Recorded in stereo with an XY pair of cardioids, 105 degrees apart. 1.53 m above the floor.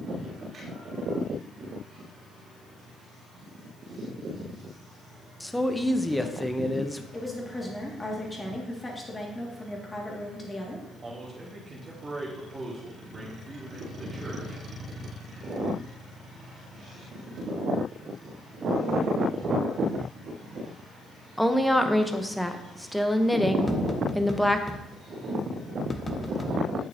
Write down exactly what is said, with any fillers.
So easy a thing it is. It was the prisoner, Arthur Channing, who fetched the banknote from your private room to the other. Almost every contemporary proposal to bring freedom into the church. Only Aunt Rachel sat, still and knitting, in the black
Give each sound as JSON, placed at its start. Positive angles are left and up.
{"t": 5.4, "sound": "a man speaking", "azimuth_deg": 5, "distance_m": 0.7}
{"t": 7.1, "sound": "a woman speaking", "azimuth_deg": 20, "distance_m": 1.9}
{"t": 11.0, "sound": "a man speaking", "azimuth_deg": -25, "distance_m": 1.7}
{"t": 21.4, "sound": "a woman speaking", "azimuth_deg": 0, "distance_m": 0.8}
{"t": 23.7, "sound": "tapping", "azimuth_deg": 20, "distance_m": 0.9}